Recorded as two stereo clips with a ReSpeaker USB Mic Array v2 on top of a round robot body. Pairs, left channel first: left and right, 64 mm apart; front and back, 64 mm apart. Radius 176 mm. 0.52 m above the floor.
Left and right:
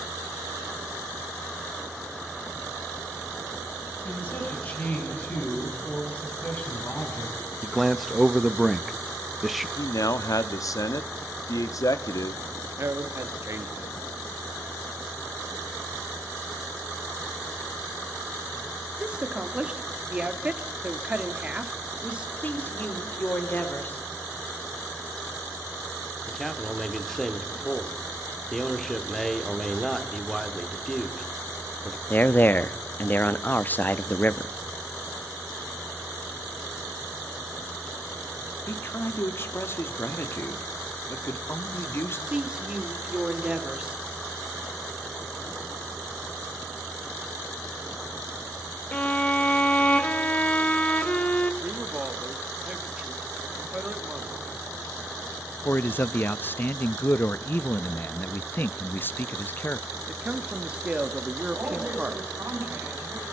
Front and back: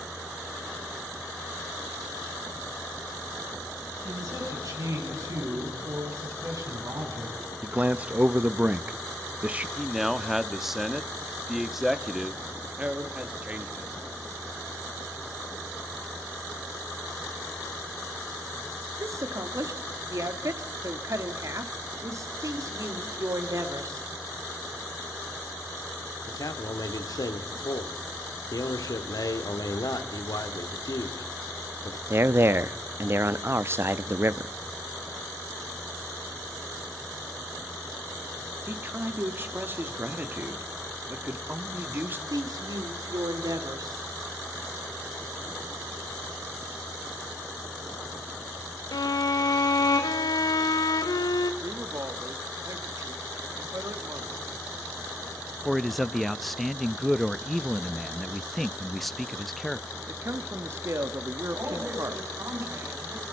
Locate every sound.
4.0 s a man speaking: 155° left, 7.5 m
7.6 s a man speaking: 175° right, 1.1 m
9.8 s a man speaking: 95° left, 1.1 m
12.8 s a man speaking: 115° right, 1.3 m
19.0 s a woman speaking: 160° right, 2 m
22.4 s a woman speaking: 150° left, 2.5 m
26.3 s a man speaking: 5° left, 1.9 m
32.1 s a man speaking: 145° left, 0.9 m
38.7 s a man speaking: 130° left, 2 m
42.3 s a woman speaking: 165° right, 1.8 m
48.9 s a violin: 20° left, 0.9 m
51.6 s a man speaking: 160° right, 2.0 m
55.6 s a man speaking: 85° left, 0.7 m
60.1 s a man speaking: 155° right, 1.3 m
61.5 s a woman speaking: 140° right, 7.5 m